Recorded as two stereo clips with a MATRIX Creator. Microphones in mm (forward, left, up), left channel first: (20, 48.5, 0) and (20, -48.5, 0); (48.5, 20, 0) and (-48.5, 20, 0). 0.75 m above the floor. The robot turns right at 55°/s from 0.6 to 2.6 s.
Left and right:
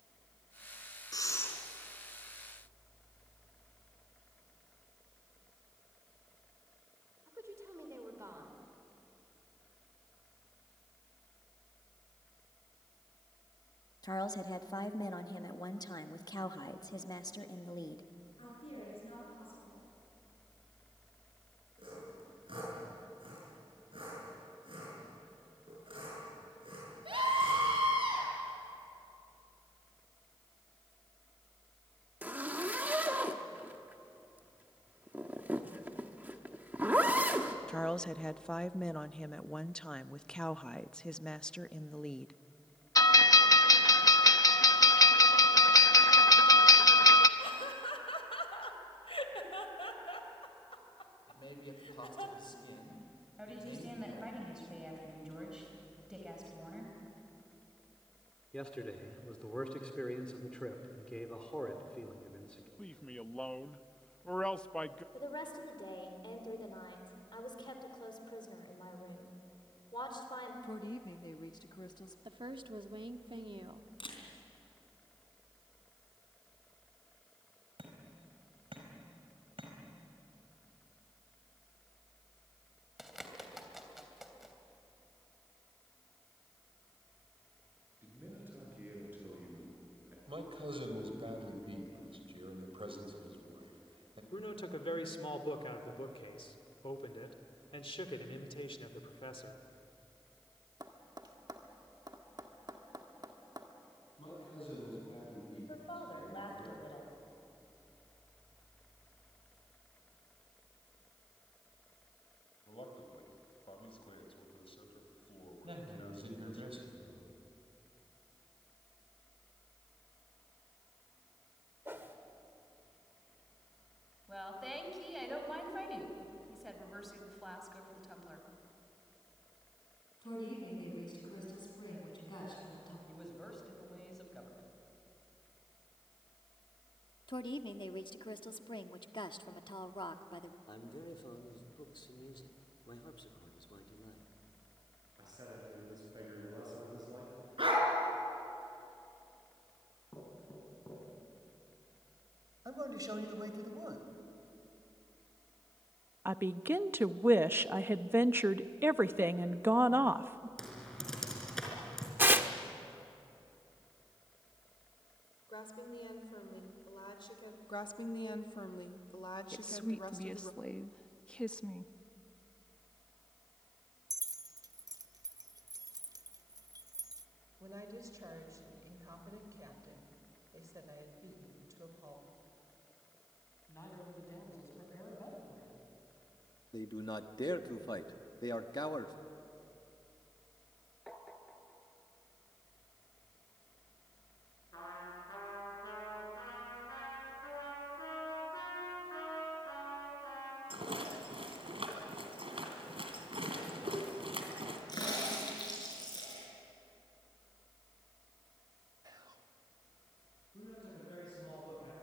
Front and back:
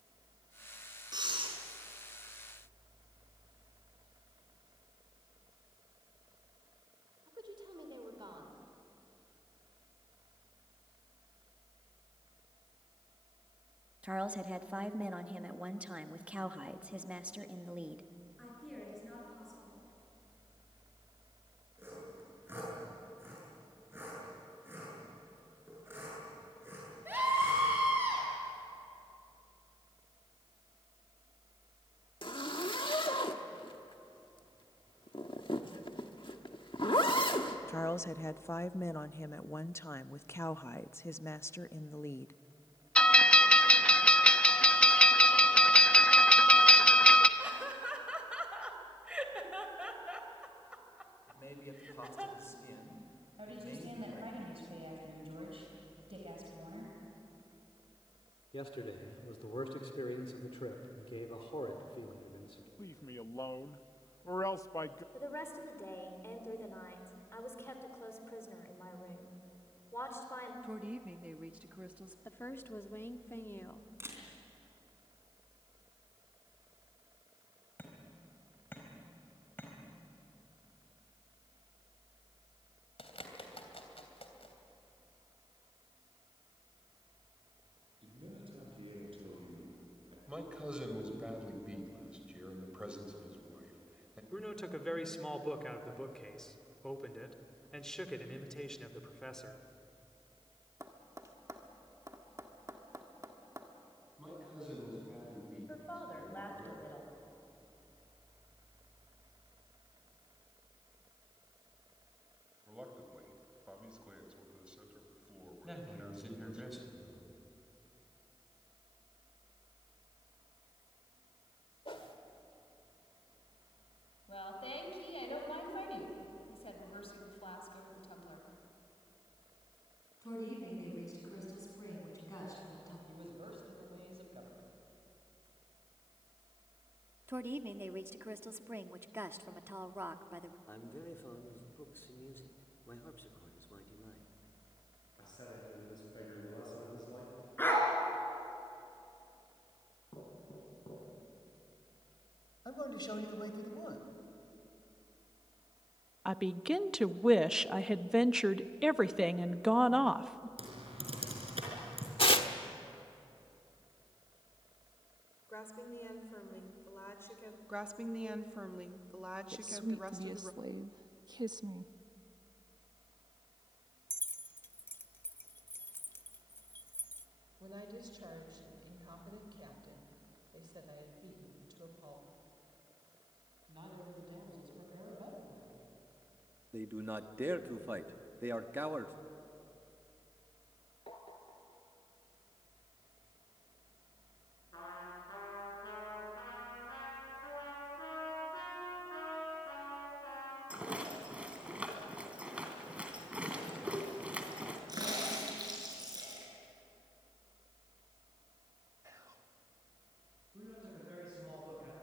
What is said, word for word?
How could you tell me they were gone? Charles had had five men on him at one time, with Cowhides, his master, in the lead. I fear it is not possible. Charles had had five men on him at one time, with Cowhides, his master, in the lead. Maybe at the cost of his skin. How did you stand that fighting yesterday afternoon, George? Dick asked Warner. Yesterday was the worst experience of the trip and gave a horrid feeling of insecurity. Leave me alone, or else by God. For the rest of the day and through the night, I was kept a close prisoner in my room, watched by. Toward evening, they reached a crystal's. The first was Wang Fengyu. My cousin was badly beat last year in the presence of his wife. Bruno took a very small book out of the bookcase, opened it, and shook it in imitation of the professor. My cousin was badly beat. Her father laughed a little. Reluctantly, Bobby's glance went to the center of the floor. Now you're in your dressing room. Well, thank ye, I don't mind if I do, he said, reversing the flask over the tumbler. Toward evening, they reached a crystal spring which gushed from the tumbler. He was versed in the ways of government. Toward evening, they reached a crystal spring which gushed from a tall rock by the... I'm very fond of books and music. My harpsichord is my delight. I said I did this figure lesson of his life. I'm going to show you the way to the wood. I begin to wish I had ventured everything and gone off. Grasping the end firmly, the lad shook out. Grasping the end firmly, the lad shook out the rest of the rope. It's sweet to be a slave. Kiss me. When I discharged an incompetent captain, they said I had beaten him to a pulp. Neither of the damsels prepared battle. They do not dare to fight. They are cowards.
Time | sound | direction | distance
1.1 | breathing | 135° left | 2.5 m
7.3 | a woman speaking | 145° right | 3 m
14.0 | a woman speaking | 110° left | 1.3 m
18.4 | a woman speaking | 90° left | 9.5 m
21.8 | sawing | 115° right | 9 m
27.1 | a scream | 115° right | 6 m
32.2 | a zipper | 20° right | 1.4 m
37.7 | a woman speaking | 20° left | 0.5 m
43.0 | a bell | 70° left | 1.0 m
47.4 | laughter | 100° left | 3 m
51.3 | a man speaking | 60° left | 4 m
53.4 | a woman speaking | 170° right | 4 m
58.5 | a man speaking | 15° left | 1.8 m
62.8 | a man speaking | 20° left | 0.6 m
65.1 | a woman speaking | 60° left | 3 m
70.6 | a woman speaking | 110° left | 0.9 m
72.2 | a woman speaking | 65° right | 1.2 m
74.0 | a camera shutter | 115° left | 3.5 m
77.8 | hammering | 70° right | 4 m
83.0 | a bird | straight ahead | 3 m
88.0 | a man speaking | 160° right | 8.5 m
90.3 | a man speaking | 100° right | 4 m
94.3 | a man speaking | 85° left | 2 m
100.8 | tapping | 125° right | 1.9 m
104.2 | a man speaking | 100° left | 8 m
105.7 | a woman speaking | 70° left | 5.5 m
112.7 | a man speaking | 100° left | 3.5 m
115.6 | a man speaking | 90° right | 5 m
121.8 | a whoosh | 20° right | 1.9 m
124.3 | a woman speaking | straight ahead | 4.5 m
130.2 | a woman speaking | 55° left | 8 m
133.1 | a man speaking | 175° left | 5 m
137.3 | a woman speaking | 115° left | 1.2 m
140.7 | a man speaking | 65° left | 2.0 m
145.2 | a man speaking | 45° right | 10 m
147.6 | a dog barking | 70° right | 4.5 m
150.1 | knocking | 30° left | 6.5 m
152.7 | a man speaking | 40° right | 3.5 m
156.2 | a woman speaking | 105° right | 0.5 m
160.6 | typing on a keyboard | 175° left | 4.5 m
162.2 | tearing paper | 20° right | 1.1 m
165.5 | a woman speaking | 65° left | 3 m
167.7 | a woman speaking | 100° left | 1.3 m
169.5 | a woman speaking | 165° left | 0.6 m
174.1 | keys jangling | 55° right | 0.6 m
177.6 | a woman speaking | 140° right | 3.5 m
183.7 | a man speaking | 150° left | 6 m
186.7 | a man speaking | 115° left | 1.2 m
191.1 | tapping | 5° left | 2.0 m
194.7 | a trumpet | 45° left | 7.5 m
200.7 | a rattle | 105° right | 3 m
204.9 | a crack | 135° left | 6.5 m
209.0 | whispering | 130° right | 1.6 m
210.5 | a man speaking | 125° left | 8.5 m